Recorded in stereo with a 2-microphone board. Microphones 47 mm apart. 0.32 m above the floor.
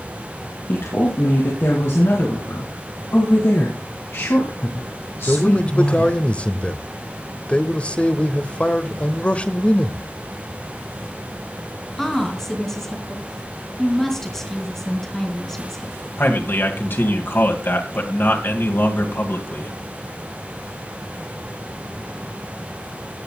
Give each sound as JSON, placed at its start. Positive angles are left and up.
{"t": 0.7, "sound": "a woman speaking", "side_deg": 60, "distance_m": 4.0}
{"t": 5.3, "sound": "a man speaking", "side_deg": 25, "distance_m": 1.0}
{"t": 12.0, "sound": "a woman speaking", "side_deg": 5, "distance_m": 3.5}
{"t": 16.2, "sound": "a man speaking", "side_deg": 50, "distance_m": 2.5}